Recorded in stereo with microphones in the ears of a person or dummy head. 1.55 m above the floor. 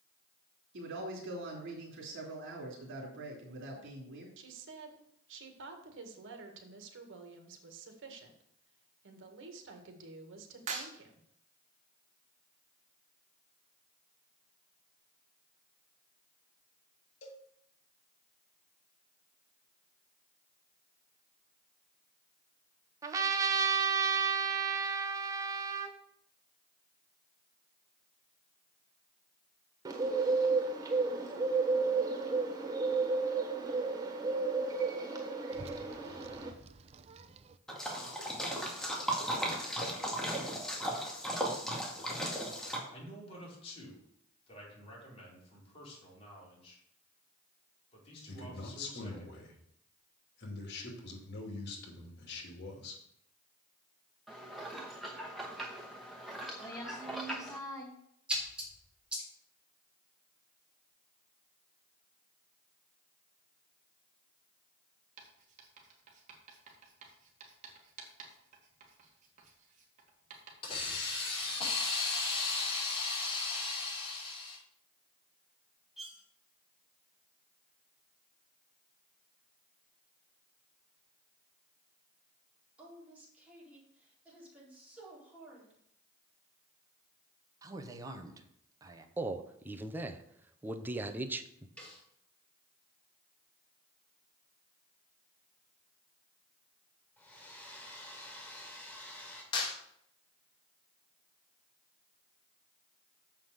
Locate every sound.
0.7 s a man speaking: 70° right (ahead or behind), 3 m
4.4 s a woman speaking: 75° right (ahead or behind), 1.8 m
10.7 s a clap: 40° right (ahead or behind), 0.9 m
17.2 s a cowbell: 40° left (ahead or behind), 2 m
23.0 s a trumpet: 20° right (ahead or behind), 0.8 m
29.9 s a bird: 25° right (ahead or behind), 1.1 m
35.5 s a child speaking: 35° right (ahead or behind), 0.7 m
37.7 s a splash: centre (ahead or behind), 2 m
42.9 s a man speaking: 35° left (ahead or behind), 4.5 m
48.3 s a man speaking: 65° left (ahead or behind), 2.5 m
54.3 s dishes clattering: centre (ahead or behind), 0.8 m
56.6 s a woman speaking: 15° left (ahead or behind), 1.7 m
58.3 s a splash: 5° right (ahead or behind), 3.5 m
65.2 s writing: 50° right (ahead or behind), 2.5 m
70.6 s a hiss: 30° left (ahead or behind), 5.5 m
76.0 s cutlery clinking: 5° right (ahead or behind), 1.4 m
82.8 s a woman speaking: 10° right (ahead or behind), 4.5 m
87.6 s a man speaking: 20° right (ahead or behind), 1.2 m
89.2 s a man speaking: 15° right (ahead or behind), 0.9 m
91.8 s a snare drum: 5° left (ahead or behind), 6.5 m
97.2 s a hair dryer: 10° left (ahead or behind), 2.5 m
99.5 s a clap: 30° left (ahead or behind), 2.5 m